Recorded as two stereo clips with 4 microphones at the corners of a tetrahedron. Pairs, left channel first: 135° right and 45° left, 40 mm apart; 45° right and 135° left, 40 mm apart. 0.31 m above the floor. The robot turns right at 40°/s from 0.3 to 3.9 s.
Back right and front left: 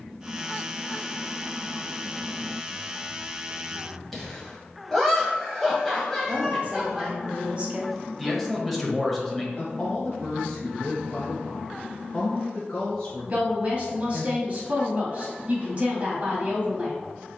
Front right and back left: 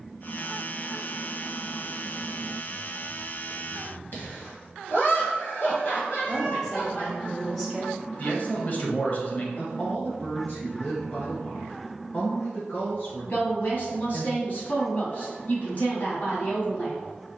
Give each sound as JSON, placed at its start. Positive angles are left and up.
{"t": 4.1, "sound": "laughter", "azimuth_deg": -50, "distance_m": 1.8}
{"t": 6.3, "sound": "a woman speaking", "azimuth_deg": 30, "distance_m": 1.2}
{"t": 8.2, "sound": "a man speaking", "azimuth_deg": -50, "distance_m": 1.1}
{"t": 9.6, "sound": "a woman speaking", "azimuth_deg": -70, "distance_m": 1.6}
{"t": 13.2, "sound": "a woman speaking", "azimuth_deg": -10, "distance_m": 1.9}